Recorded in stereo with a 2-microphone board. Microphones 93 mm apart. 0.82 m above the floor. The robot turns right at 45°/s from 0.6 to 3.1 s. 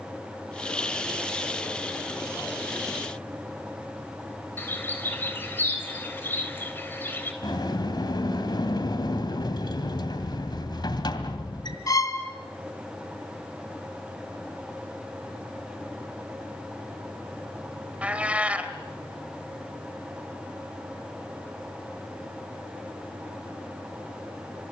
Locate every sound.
4.6 s a bird: 25° left (ahead or behind), 3.5 m
7.4 s a sliding door: 55° left (ahead or behind), 2.0 m
11.9 s a violin: 40° left (ahead or behind), 1.8 m
18.0 s a cat meowing: 15° right (ahead or behind), 1.6 m